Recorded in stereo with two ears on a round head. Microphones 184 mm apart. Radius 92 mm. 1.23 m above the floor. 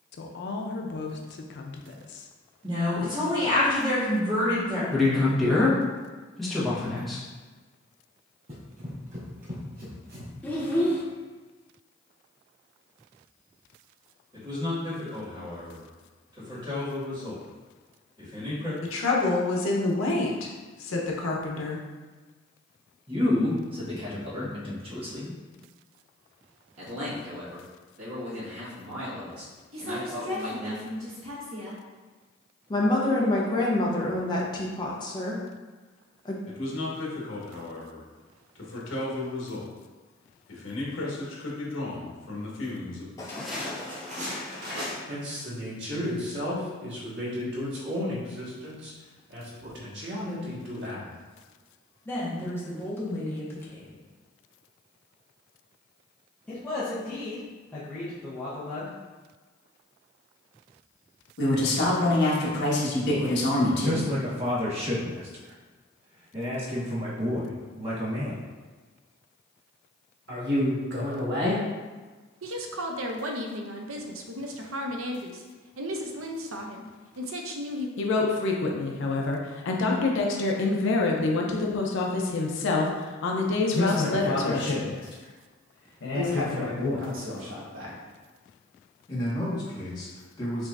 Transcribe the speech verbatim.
So all her boasts had come to this. No, it's only after they're converted that... Would you come dearer? Mister Waffen-X. It was not difficult, however, to foretell the result. If any pre- The trouble was in the weight, said the carpenter. You, said the caterpillar contemptuously. At length, however, they were within half a mile of us. You saw us dreadfully from dyspepsia. My mother and my grandmother owned that teapot, sir. A it was not difficult, however, to foretell the result, if any presage could be drawn from the feelings of... Hence, the nature itself is related to its own existence as potentiality to man. Then there was the golden lady of the cave. It was indeed, agreed the Wogglebug. We were to stop running after Price's ubiquitous army, too. Just like a father should, mister. And ask him for my boy, like a man. Are you going away? He just called there one evening on business with Mister Harmon Andrews, and Missus Lynn saw him, and said she knew he... He wrote frequently, however, and Doctor Dexter invariably went to the post office himself on the days Ralph's letters were shipped. And asked him for my boy, I'll still shop back. In Emma's case, there was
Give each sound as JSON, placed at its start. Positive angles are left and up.
{"t": 0.1, "sound": "a woman speaking", "side_deg": 60, "distance_m": 0.6}
{"t": 2.6, "sound": "a woman speaking", "side_deg": -25, "distance_m": 1.7}
{"t": 4.9, "sound": "a man speaking", "side_deg": 0, "distance_m": 1.4}
{"t": 8.5, "sound": "running footsteps", "side_deg": -35, "distance_m": 2.0}
{"t": 10.4, "sound": "a child speaking", "side_deg": 10, "distance_m": 0.6}
{"t": 14.3, "sound": "a man speaking", "side_deg": -20, "distance_m": 1.8}
{"t": 18.8, "sound": "a woman speaking", "side_deg": 80, "distance_m": 1.0}
{"t": 23.1, "sound": "a man speaking", "side_deg": -30, "distance_m": 1.3}
{"t": 26.8, "sound": "a man speaking", "side_deg": -80, "distance_m": 1.8}
{"t": 29.7, "sound": "a woman speaking", "side_deg": -80, "distance_m": 1.7}
{"t": 32.7, "sound": "a woman speaking", "side_deg": 20, "distance_m": 1.0}
{"t": 36.5, "sound": "a man speaking", "side_deg": 70, "distance_m": 1.4}
{"t": 43.2, "sound": "footsteps", "side_deg": 20, "distance_m": 1.2}
{"t": 45.1, "sound": "a man speaking", "side_deg": -60, "distance_m": 1.6}
{"t": 52.0, "sound": "a woman speaking", "side_deg": 10, "distance_m": 1.4}
{"t": 56.5, "sound": "a man speaking", "side_deg": 5, "distance_m": 0.9}
{"t": 61.4, "sound": "a man speaking", "side_deg": 60, "distance_m": 1.5}
{"t": 63.8, "sound": "a man speaking", "side_deg": -30, "distance_m": 1.3}
{"t": 70.3, "sound": "a man speaking", "side_deg": -55, "distance_m": 1.7}
{"t": 72.4, "sound": "a woman speaking", "side_deg": -75, "distance_m": 0.6}
{"t": 78.0, "sound": "a woman speaking", "side_deg": 70, "distance_m": 0.7}
{"t": 83.7, "sound": "a man speaking", "side_deg": 75, "distance_m": 0.9}
{"t": 86.1, "sound": "a man speaking", "side_deg": -75, "distance_m": 1.2}
{"t": 89.1, "sound": "a man speaking", "side_deg": 20, "distance_m": 1.7}